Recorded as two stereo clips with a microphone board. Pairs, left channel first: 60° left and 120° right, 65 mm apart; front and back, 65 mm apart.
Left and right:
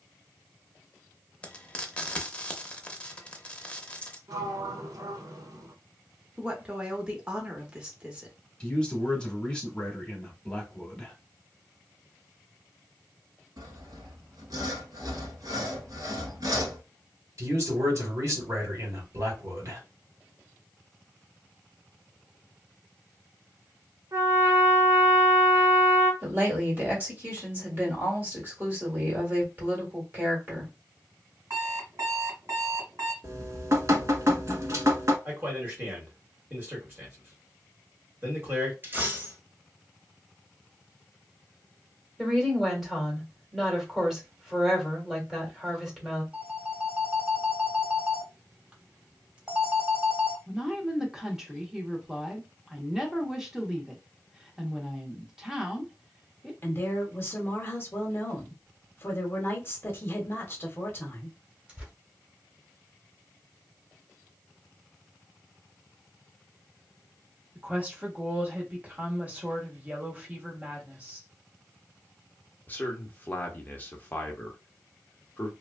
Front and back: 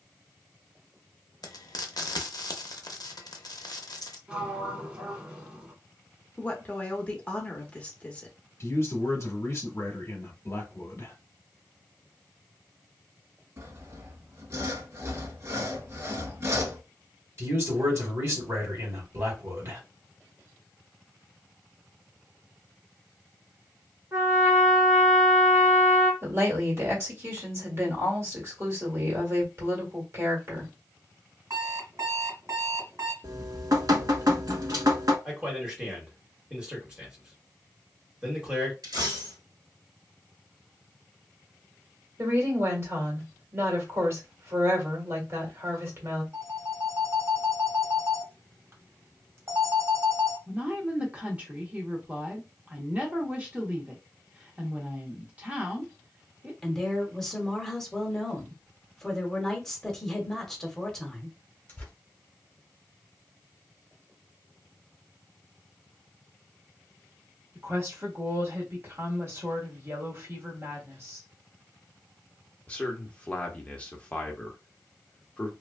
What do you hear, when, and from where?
1.4 s frying: 10° right, 0.5 m
4.3 s a sliding door: 110° right, 0.7 m
6.4 s a woman speaking: 55° right, 0.9 m
8.6 s a man speaking: 10° right, 1.1 m
13.6 s sawing: 135° right, 1.1 m
17.4 s a man speaking: 145° right, 1.6 m
24.1 s a trumpet: 140° right, 1.2 m
26.2 s a woman speaking: 165° right, 1.7 m
31.5 s an alarm clock: 155° right, 1.5 m
33.2 s dripping: 160° right, 0.8 m
35.2 s a man speaking: 120° right, 1.5 m
38.8 s a dropped coin: straight behind, 1.2 m
42.2 s a woman speaking: 160° left, 1.5 m
46.3 s a phone ringing: 175° left, 0.9 m
50.5 s a woman speaking: 170° left, 0.7 m
56.6 s a woman speaking: 80° left, 0.9 m
61.7 s tearing paper: 60° right, 1.3 m
67.5 s a woman speaking: 170° right, 1.1 m
72.7 s a man speaking: 45° left, 0.8 m